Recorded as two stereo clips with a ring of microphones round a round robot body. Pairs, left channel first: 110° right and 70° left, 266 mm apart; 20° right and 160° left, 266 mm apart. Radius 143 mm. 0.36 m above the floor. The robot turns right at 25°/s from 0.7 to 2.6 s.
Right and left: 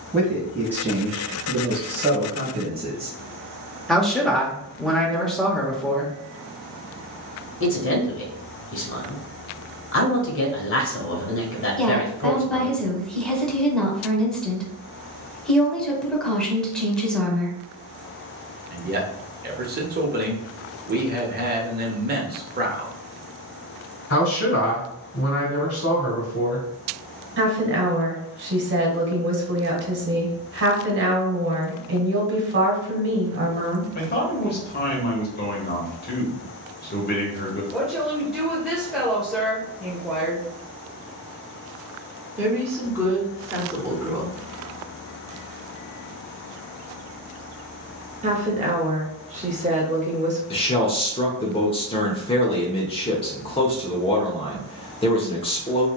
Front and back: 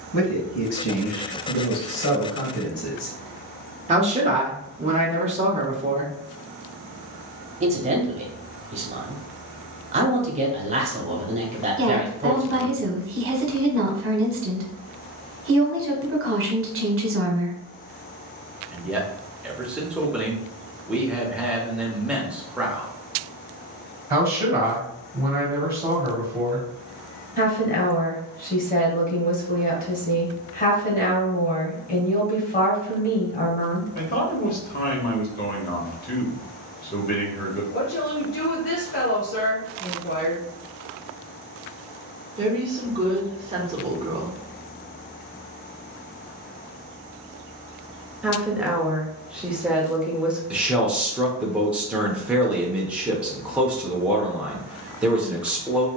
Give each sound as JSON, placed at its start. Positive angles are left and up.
{"t": 0.1, "sound": "a man speaking", "azimuth_deg": -30, "distance_m": 2.0}
{"t": 3.9, "sound": "a man speaking", "azimuth_deg": 160, "distance_m": 0.9}
{"t": 7.6, "sound": "a man speaking", "azimuth_deg": -140, "distance_m": 1.5}
{"t": 11.8, "sound": "a woman speaking", "azimuth_deg": 160, "distance_m": 1.2}
{"t": 18.7, "sound": "a man speaking", "azimuth_deg": 75, "distance_m": 1.2}
{"t": 24.1, "sound": "a man speaking", "azimuth_deg": -125, "distance_m": 1.9}
{"t": 27.4, "sound": "a woman speaking", "azimuth_deg": 30, "distance_m": 1.7}
{"t": 34.0, "sound": "a man speaking", "azimuth_deg": -70, "distance_m": 1.4}
{"t": 37.7, "sound": "a woman speaking", "azimuth_deg": -20, "distance_m": 1.2}
{"t": 42.4, "sound": "a woman speaking", "azimuth_deg": 135, "distance_m": 1.2}
{"t": 48.2, "sound": "a woman speaking", "azimuth_deg": 75, "distance_m": 1.0}
{"t": 50.5, "sound": "a man speaking", "azimuth_deg": -125, "distance_m": 0.8}